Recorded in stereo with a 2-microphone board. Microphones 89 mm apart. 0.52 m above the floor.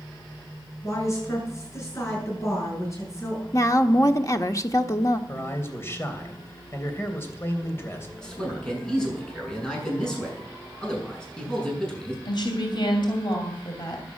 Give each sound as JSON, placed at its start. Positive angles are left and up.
{"t": 0.8, "sound": "a woman speaking", "side_deg": 35, "distance_m": 7.0}
{"t": 3.5, "sound": "a woman speaking", "side_deg": 35, "distance_m": 0.9}
{"t": 5.3, "sound": "a man speaking", "side_deg": 30, "distance_m": 3.0}
{"t": 8.2, "sound": "a man speaking", "side_deg": 10, "distance_m": 6.5}
{"t": 12.2, "sound": "a woman speaking", "side_deg": 60, "distance_m": 2.5}